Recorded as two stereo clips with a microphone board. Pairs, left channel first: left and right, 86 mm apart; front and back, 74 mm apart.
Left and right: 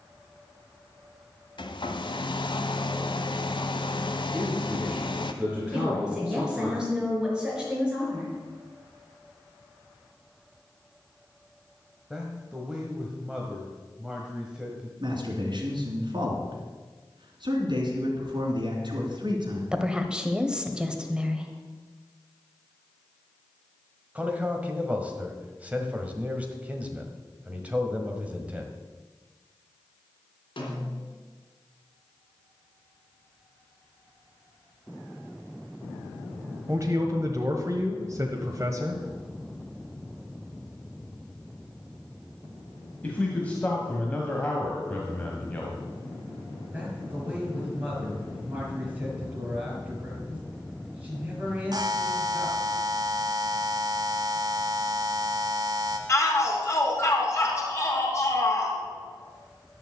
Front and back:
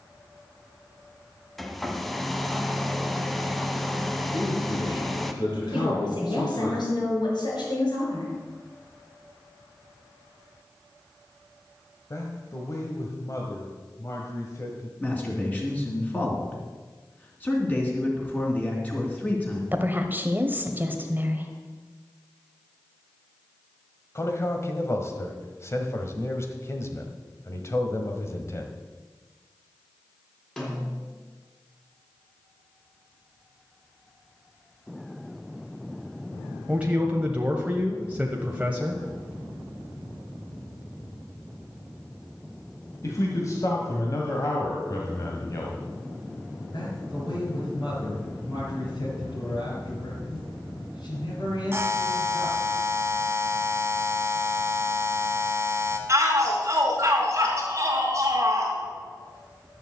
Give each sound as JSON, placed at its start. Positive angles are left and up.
{"t": 1.6, "sound": "a hair dryer", "azimuth_deg": 90, "distance_m": 0.8}
{"t": 4.3, "sound": "a man speaking", "azimuth_deg": -5, "distance_m": 4.0}
{"t": 5.7, "sound": "a woman speaking", "azimuth_deg": -10, "distance_m": 5.5}
{"t": 12.1, "sound": "a man speaking", "azimuth_deg": -15, "distance_m": 1.5}
{"t": 15.0, "sound": "a man speaking", "azimuth_deg": -65, "distance_m": 3.0}
{"t": 19.7, "sound": "a woman speaking", "azimuth_deg": -155, "distance_m": 1.2}
{"t": 24.1, "sound": "a man speaking", "azimuth_deg": -25, "distance_m": 1.6}
{"t": 30.6, "sound": "a snare drum", "azimuth_deg": 80, "distance_m": 3.5}
{"t": 36.7, "sound": "a man speaking", "azimuth_deg": -115, "distance_m": 1.2}
{"t": 43.0, "sound": "a man speaking", "azimuth_deg": 25, "distance_m": 1.6}
{"t": 46.7, "sound": "a man speaking", "azimuth_deg": -15, "distance_m": 5.0}
{"t": 51.7, "sound": "a buzzer", "azimuth_deg": -125, "distance_m": 1.3}
{"t": 56.1, "sound": "a shout", "azimuth_deg": 145, "distance_m": 2.5}